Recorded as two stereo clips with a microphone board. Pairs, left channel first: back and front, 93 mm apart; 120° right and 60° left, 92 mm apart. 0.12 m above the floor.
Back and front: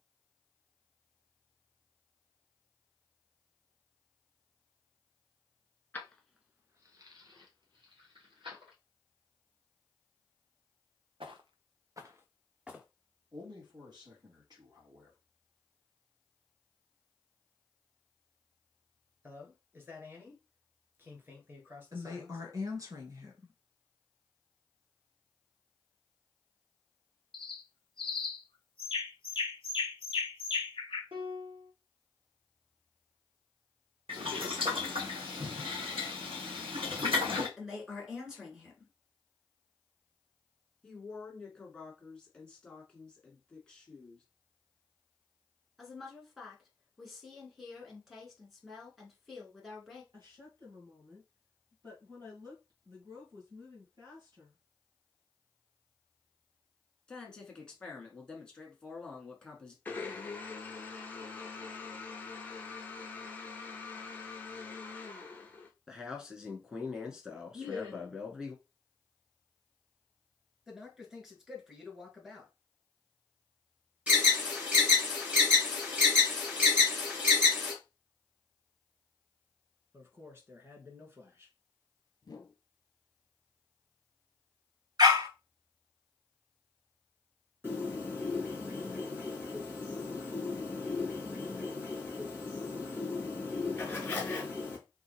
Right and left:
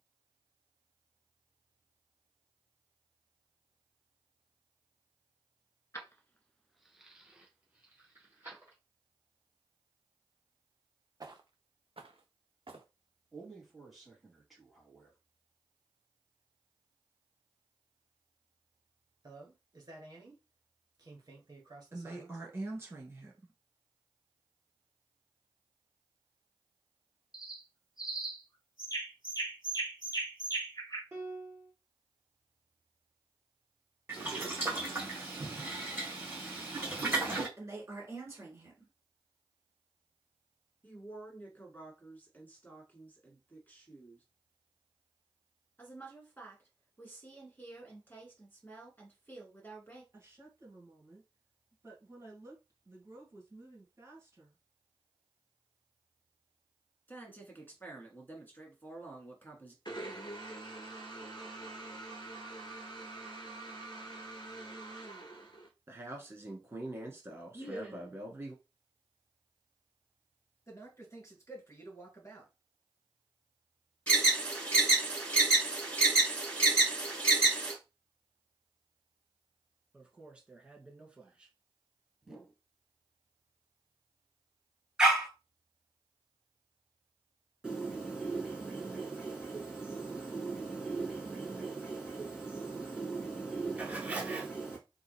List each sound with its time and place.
5.9 s keys jangling: 130° right, 0.8 m; by 8.8 s 5° right, 2.5 m
11.2 s footsteps: 15° left, 0.9 m; by 12.8 s 80° left, 1.3 m
13.3 s a man speaking: 30° right, 3 m
19.2 s a man speaking: 55° left, 1.7 m
21.9 s a woman speaking: 10° left, 1.3 m
27.3 s a bird: 165° right, 1.1 m
31.1 s a piano: straight ahead, 1.8 m
34.1 s boiling: 5° right, 1.7 m
37.6 s a woman speaking: 80° left, 2.0 m
40.8 s a woman speaking: 120° right, 1.4 m
45.8 s a woman speaking: 85° right, 1.5 m
50.1 s a woman speaking: 10° left, 2.5 m
57.1 s a man speaking: 115° right, 1.2 m
59.9 s a blender: 115° right, 0.9 m
65.9 s a man speaking: 75° left, 1.1 m
67.5 s laughter: 10° right, 2.5 m
70.7 s a man speaking: 80° right, 1.7 m
74.1 s an alarm: 55° right, 2.5 m
79.9 s a man speaking: straight ahead, 1.2 m
82.2 s a whoosh: 145° left, 1.1 m
85.0 s a dog barking: 20° right, 0.9 m
87.6 s a bird: 10° right, 1.6 m
93.8 s a zipper: 120° left, 1.1 m